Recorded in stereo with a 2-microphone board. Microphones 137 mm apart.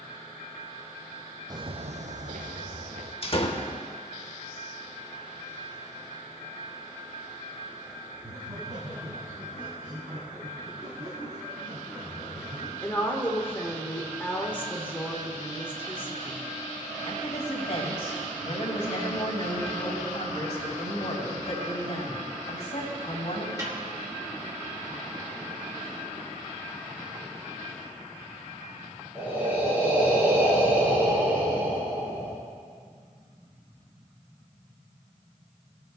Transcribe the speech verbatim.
In our little family, Alice absorbed the greatest felicity. After this advance, woman was never more known to hold converse with any mortal but with them, except on one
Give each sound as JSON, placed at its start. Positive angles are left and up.
{"t": 1.5, "sound": "footsteps", "side_deg": -30, "distance_m": 0.6}
{"t": 3.2, "sound": "a door slam", "side_deg": 45, "distance_m": 0.8}
{"t": 8.2, "sound": "laughter", "side_deg": -50, "distance_m": 2.5}
{"t": 12.8, "sound": "a woman speaking", "side_deg": 15, "distance_m": 1.3}
{"t": 17.1, "sound": "a woman speaking", "side_deg": 60, "distance_m": 3.0}
{"t": 23.6, "sound": "a snare drum", "side_deg": -25, "distance_m": 2.5}
{"t": 29.1, "sound": "breathing", "side_deg": -15, "distance_m": 3.0}